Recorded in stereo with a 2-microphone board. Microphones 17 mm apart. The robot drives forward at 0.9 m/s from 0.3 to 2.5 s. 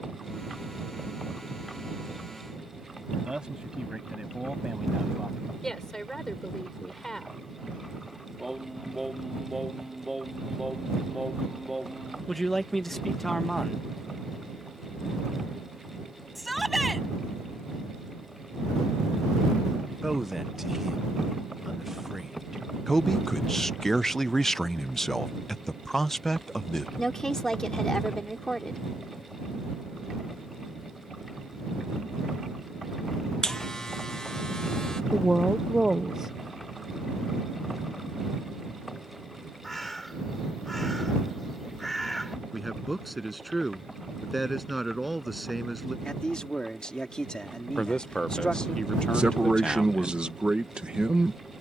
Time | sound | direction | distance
3.2 | a man speaking | 45° right (ahead or behind) | ?
5.6 | a woman speaking | 30° left (ahead or behind) | ?
8.4 | singing | 20° right (ahead or behind) | ?
12.3 | a man speaking | 20° left (ahead or behind) | ?
16.4 | a shout | 5° left (ahead or behind) | ?
20.0 | a man speaking | 25° right (ahead or behind) | ?
22.9 | a man speaking | 15° left (ahead or behind) | ?
27.0 | a woman speaking | 35° left (ahead or behind) | ?
33.4 | a buzzer | 35° left (ahead or behind) | ?
35.1 | a woman speaking | 35° right (ahead or behind) | ?
39.6 | a bird | 20° left (ahead or behind) | ?
42.5 | a man speaking | 5° left (ahead or behind) | ?
46.0 | a man speaking | 55° left (ahead or behind) | ?
47.8 | a man speaking | 50° left (ahead or behind) | ?
49.1 | a man speaking | 70° right (ahead or behind) | ?